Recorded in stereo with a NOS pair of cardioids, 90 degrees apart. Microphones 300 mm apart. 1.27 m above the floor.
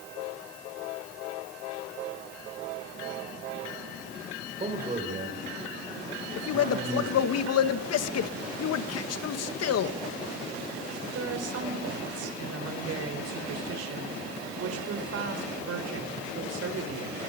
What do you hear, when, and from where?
4.6 s a man speaking: 25° right, 4 m; by 7.4 s 40° right, 7 m
6.4 s a man speaking: 65° left, 1.5 m
11.0 s a woman speaking: 55° right, 4.5 m